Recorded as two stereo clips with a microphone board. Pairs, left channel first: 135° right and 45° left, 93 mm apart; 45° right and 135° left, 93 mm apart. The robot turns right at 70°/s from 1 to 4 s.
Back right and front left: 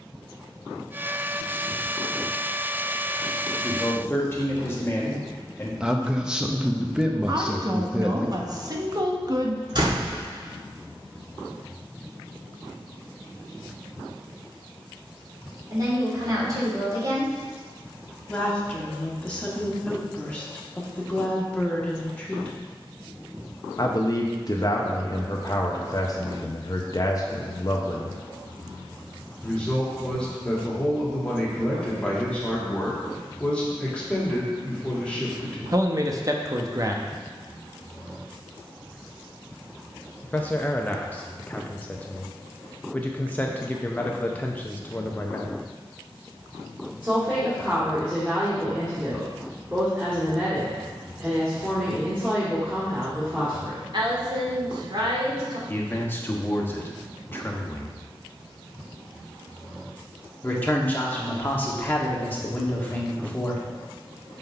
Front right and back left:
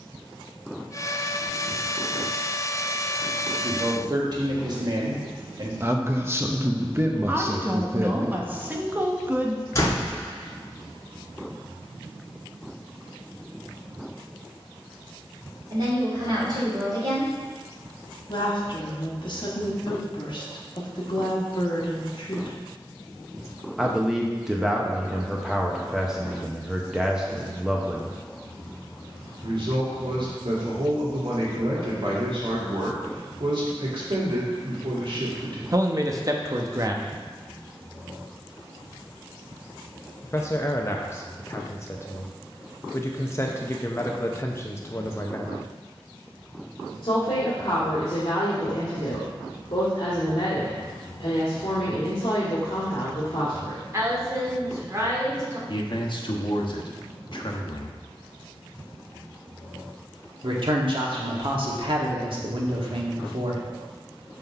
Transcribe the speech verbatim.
He drove thirteen of his men. And I've got something to defend myself I don't with that. know a single good... And then you will come out into the world again? Laughter like the sudden outburst of the glad bird in the tree. I believe devoutly in her power to fascinate him and her dazzling loveliness. The result was that the whole of the money collected by his hard work was expended before the ship continued. Helen made a step towards Graham. Professor Aronnax, the captain said to me, would you consent to give your medical attentions to one of my men? Sulfate of copper is a valuable antidote, both as an emetic and as forming an insoluble compound with phosphorus. Allison's right. He advanced towards it, trembling. The returned shot from the posse pattered against the window frame before.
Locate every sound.
3.6 s a man speaking: 140° left, 1.4 m; by 5.7 s 165° left, 1.4 m
5.8 s a man speaking: 115° left, 0.8 m
7.3 s a woman speaking: 70° left, 0.9 m
9.8 s a door slam: 10° left, 1.5 m
15.7 s a woman speaking: 95° left, 3 m
18.3 s a woman speaking: 60° right, 1.3 m
23.8 s a man speaking: 145° right, 0.7 m
29.4 s a man speaking: 145° left, 2 m
35.7 s a man speaking: 90° left, 0.8 m
40.2 s a man speaking: 75° right, 0.5 m
47.0 s a woman speaking: 30° right, 2.0 m
53.9 s a woman speaking: 80° left, 2 m
55.7 s a man speaking: 70° right, 1.0 m
60.4 s a man speaking: 155° left, 1.4 m